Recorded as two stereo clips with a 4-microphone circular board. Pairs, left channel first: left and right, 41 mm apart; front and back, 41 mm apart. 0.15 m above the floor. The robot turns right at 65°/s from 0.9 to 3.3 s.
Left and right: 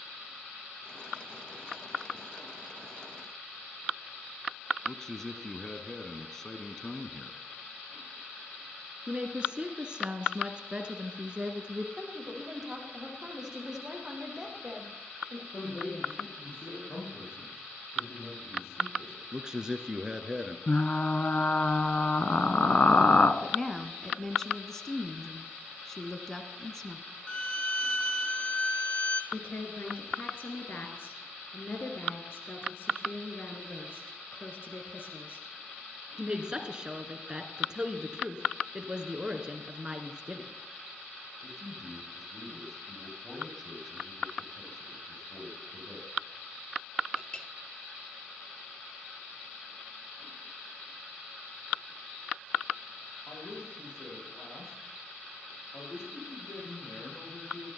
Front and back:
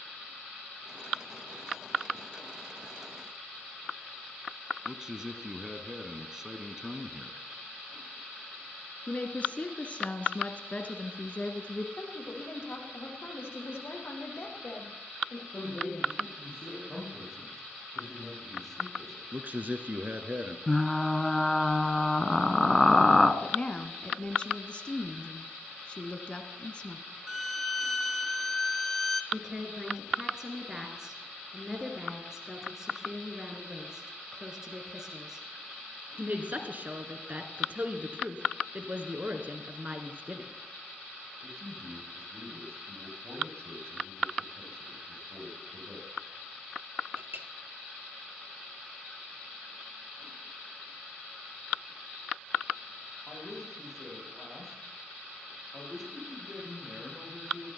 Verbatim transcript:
Looks as if you have had an exciting time here. You may perceive the sounds much better than he's able to repeat. Some people even talk of a promise to his wife on her deathbed. Some may even conceal it from persons who do not to be secretive. Looks as if you had had an... But now, at mention of the steam engine, she looked up and smiled. We carried blanket packs on their backs, and leather bags belted securely round the waist, close to their pistols. He made such a show of it that, to tell you the truth, it was the origin of my misgiving. If you do as we wish, we will form a church under the protection of his Holy Quebec. I wish, he said at last, I wish we could get in there and overhear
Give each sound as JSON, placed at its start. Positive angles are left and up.
{"t": 4.8, "sound": "a man speaking", "azimuth_deg": 140, "distance_m": 1.1}
{"t": 9.1, "sound": "a woman speaking", "azimuth_deg": -35, "distance_m": 1.5}
{"t": 12.0, "sound": "a woman speaking", "azimuth_deg": -10, "distance_m": 5.5}
{"t": 15.5, "sound": "a man speaking", "azimuth_deg": 50, "distance_m": 6.5}
{"t": 16.9, "sound": "a man speaking", "azimuth_deg": 80, "distance_m": 8.0}
{"t": 19.3, "sound": "a man speaking", "azimuth_deg": -160, "distance_m": 1.7}
{"t": 20.7, "sound": "frying", "azimuth_deg": 80, "distance_m": 1.2}
{"t": 23.4, "sound": "a woman speaking", "azimuth_deg": 15, "distance_m": 1.5}
{"t": 27.3, "sound": "a violin", "azimuth_deg": 85, "distance_m": 0.7}
{"t": 29.3, "sound": "a woman speaking", "azimuth_deg": 105, "distance_m": 2.5}
{"t": 36.2, "sound": "a woman speaking", "azimuth_deg": -155, "distance_m": 2.0}
{"t": 41.4, "sound": "a man speaking", "azimuth_deg": 180, "distance_m": 6.5}
{"t": 47.2, "sound": "a clink", "azimuth_deg": 160, "distance_m": 1.6}
{"t": 53.3, "sound": "a man speaking", "azimuth_deg": 85, "distance_m": 7.5}